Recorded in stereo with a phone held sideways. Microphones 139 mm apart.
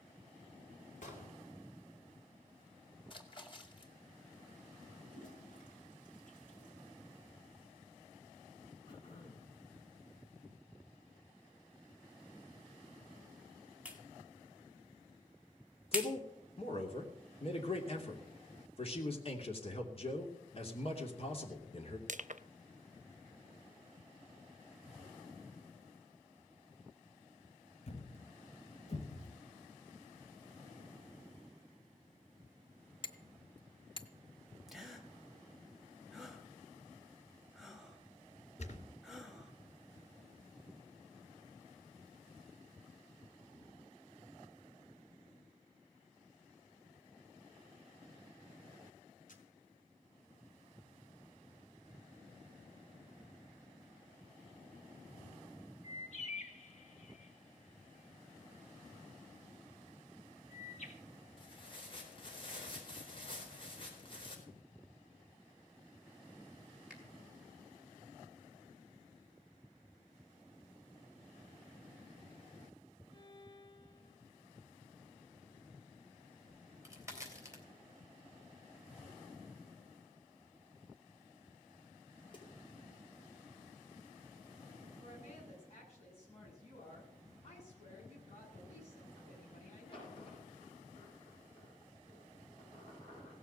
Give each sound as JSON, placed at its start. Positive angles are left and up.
{"t": 1.0, "sound": "an explosion", "side_deg": 65, "distance_m": 2.5}
{"t": 3.1, "sound": "a splash", "side_deg": 35, "distance_m": 2.0}
{"t": 5.0, "sound": "a toilet flushing", "side_deg": 70, "distance_m": 5.0}
{"t": 8.9, "sound": "throat clearing", "side_deg": 35, "distance_m": 7.5}
{"t": 13.8, "sound": "a clap", "side_deg": -10, "distance_m": 2.0}
{"t": 15.9, "sound": "a man speaking", "side_deg": 45, "distance_m": 3.0}
{"t": 22.1, "sound": "crushing", "side_deg": -65, "distance_m": 0.6}
{"t": 27.9, "sound": "a thud", "side_deg": 50, "distance_m": 1.2}
{"t": 33.0, "sound": "hammering", "side_deg": 35, "distance_m": 1.2}
{"t": 34.7, "sound": "a gasp", "side_deg": 0, "distance_m": 1.6}
{"t": 38.6, "sound": "a thud", "side_deg": 55, "distance_m": 2.5}
{"t": 49.3, "sound": "a camera shutter", "side_deg": 70, "distance_m": 2.5}
{"t": 55.8, "sound": "a bird", "side_deg": 60, "distance_m": 3.5}
{"t": 61.4, "sound": "tearing paper", "side_deg": 40, "distance_m": 4.0}
{"t": 66.9, "sound": "a finger snap", "side_deg": -10, "distance_m": 4.5}
{"t": 73.1, "sound": "a violin", "side_deg": 35, "distance_m": 1.0}
{"t": 76.5, "sound": "a crack", "side_deg": -20, "distance_m": 3.5}
{"t": 82.3, "sound": "a snare drum", "side_deg": 40, "distance_m": 4.0}
{"t": 85.0, "sound": "a woman speaking", "side_deg": 50, "distance_m": 8.5}
{"t": 89.9, "sound": "a dropped coin", "side_deg": 40, "distance_m": 6.0}